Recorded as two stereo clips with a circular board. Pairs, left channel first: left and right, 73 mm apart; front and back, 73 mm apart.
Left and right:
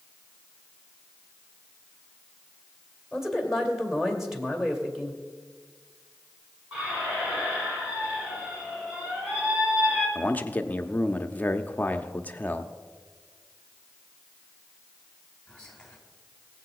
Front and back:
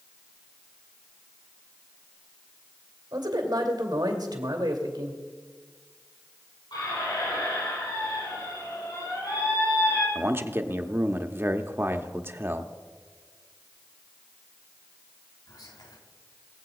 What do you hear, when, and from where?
3.1 s a man speaking: 175° right, 2.5 m
6.7 s a squeak: 10° right, 6.5 m
10.2 s a man speaking: 145° left, 0.8 m
15.5 s whispering: 15° left, 2.5 m